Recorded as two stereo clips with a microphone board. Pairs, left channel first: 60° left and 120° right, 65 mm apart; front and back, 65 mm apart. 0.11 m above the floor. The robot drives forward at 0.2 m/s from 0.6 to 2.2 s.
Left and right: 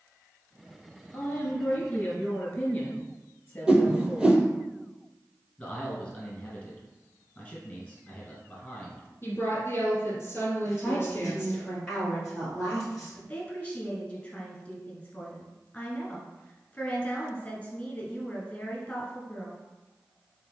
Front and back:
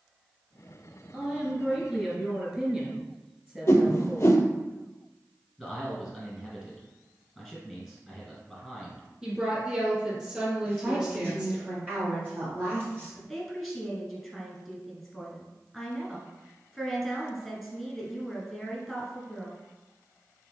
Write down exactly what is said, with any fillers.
I am greatly of your opinion, said Belcourt. The isle was uninhabited. My shipmates I had left behind. He brought the elephant suddenly to a standstill. I tried to convince them for an hour until at last. They appreciated you trying to do things for them. I know, for Aunt Ellen said to me that you were a very thoughtful girl.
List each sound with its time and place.
1.1 s a woman speaking: 105° left, 1.5 m; by 4.5 s 115° left, 1.6 m
3.7 s a whoosh: 45° right, 0.6 m
5.6 s a man speaking: 110° left, 1.6 m
9.2 s a woman speaking: 115° left, 1.8 m
10.7 s a woman speaking: 150° left, 1.9 m
13.3 s a woman speaking: 95° left, 1.1 m